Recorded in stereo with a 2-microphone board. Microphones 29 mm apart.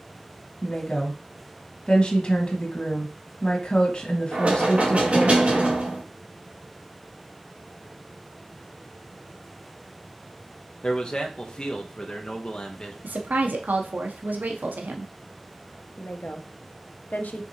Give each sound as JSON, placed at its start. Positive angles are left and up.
{"t": 0.6, "sound": "a woman speaking", "side_deg": 50, "distance_m": 1.2}
{"t": 4.3, "sound": "knocking", "side_deg": -50, "distance_m": 1.9}
{"t": 10.8, "sound": "a man speaking", "side_deg": 30, "distance_m": 0.9}
{"t": 13.0, "sound": "a woman speaking", "side_deg": -90, "distance_m": 0.6}
{"t": 16.0, "sound": "a woman speaking", "side_deg": 75, "distance_m": 0.6}